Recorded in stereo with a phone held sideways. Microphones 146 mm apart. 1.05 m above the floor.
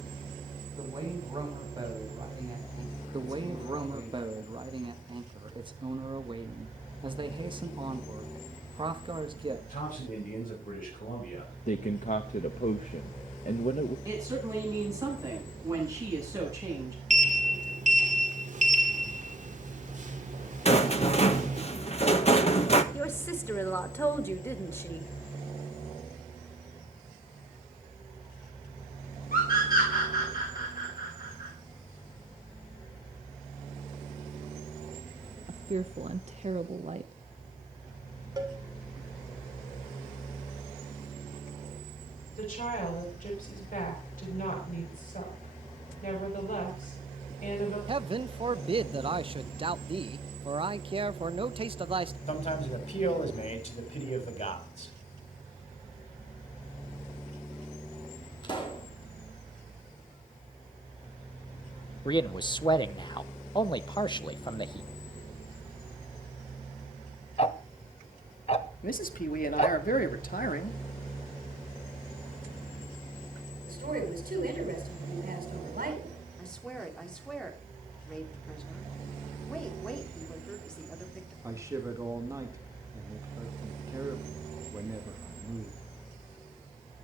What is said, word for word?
The wave roamer boat riding at anchor. The wave roamer boat riding at anchor, its owner awaiting. As they hasten onward, Hrothgar's gift. Thompson Indians of British Columbia. They concocted a potion, and when it w- It certainly means something when she is so changed. Your sister-in-law told you, didn't she? A fearful and terrible light. The child of Gypsy's back did not need suck. Nevertheless, Annabelle... Heaven forbid that I should doubt thee, for I care for no taste of thy... Sometimes an appeal is made to the pity of the gods. Brienne was sweating now, only partially from the heat. Missus Pee-wee and I are very retiring. The story was too interesting to be passed over lightly. I swear it, I swear it, raved the prisoner. Wait, wait, he whimpered as the other picked up. I shivered all night, and it hurt me terribly whenever I moved.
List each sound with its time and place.
0.8 s a man speaking: 25° right (ahead or behind), 7 m
3.1 s a man speaking: 35° right (ahead or behind), 1.7 m
9.7 s a man speaking: 65° left (ahead or behind), 6.5 m
11.7 s a man speaking: 55° left (ahead or behind), 1.0 m
14.1 s a woman speaking: 20° right (ahead or behind), 9.5 m
17.1 s a sliding door: 60° right (ahead or behind), 1.4 m
20.6 s a rattle: 45° left (ahead or behind), 1.3 m
22.9 s a woman speaking: 15° left (ahead or behind), 1.9 m
29.3 s a scream: 75° left (ahead or behind), 3.5 m
35.5 s a woman speaking: 50° right (ahead or behind), 0.8 m
38.4 s a cowbell: 25° right (ahead or behind), 3 m
42.4 s a woman speaking: 65° left (ahead or behind), 6.5 m
47.9 s a man speaking: 40° right (ahead or behind), 0.5 m
52.3 s a man speaking: 50° left (ahead or behind), 4 m
58.4 s a pop: 35° left (ahead or behind), 3 m
62.0 s a man speaking: 30° left (ahead or behind), 0.8 m
67.4 s ticking: 45° left (ahead or behind), 1.1 m
68.8 s a man speaking: 70° left (ahead or behind), 1.7 m
73.7 s a woman speaking: 75° right (ahead or behind), 6 m
76.4 s a woman speaking: 5° left (ahead or behind), 3 m
81.4 s a man speaking: 20° right (ahead or behind), 2 m